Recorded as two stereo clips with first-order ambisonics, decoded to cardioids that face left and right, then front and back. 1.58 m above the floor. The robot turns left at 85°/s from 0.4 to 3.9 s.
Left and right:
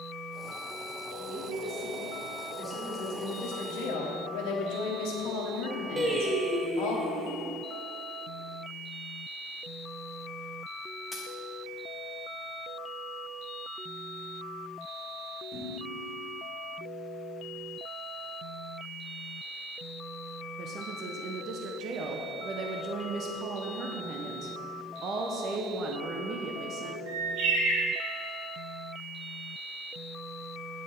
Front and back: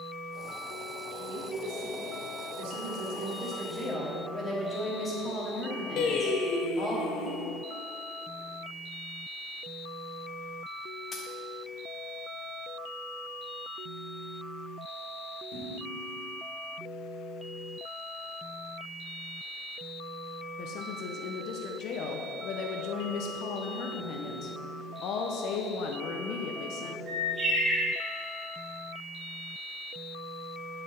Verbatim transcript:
Their sentences in the district jail, where they would join Miss Paul and her companions. All save one were immediately sent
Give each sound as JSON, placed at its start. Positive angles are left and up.
{"t": 1.1, "sound": "a woman speaking", "azimuth_deg": -165, "distance_m": 2.5}
{"t": 2.6, "sound": "a woman speaking", "azimuth_deg": -170, "distance_m": 1.4}
{"t": 6.0, "sound": "singing", "azimuth_deg": -15, "distance_m": 1.0}
{"t": 11.1, "sound": "a dropped coin", "azimuth_deg": 5, "distance_m": 0.9}
{"t": 15.5, "sound": "dishes clattering", "azimuth_deg": -30, "distance_m": 3.5}
{"t": 20.6, "sound": "a woman speaking", "azimuth_deg": -35, "distance_m": 0.7}
{"t": 27.1, "sound": "a bird", "azimuth_deg": -110, "distance_m": 2.5}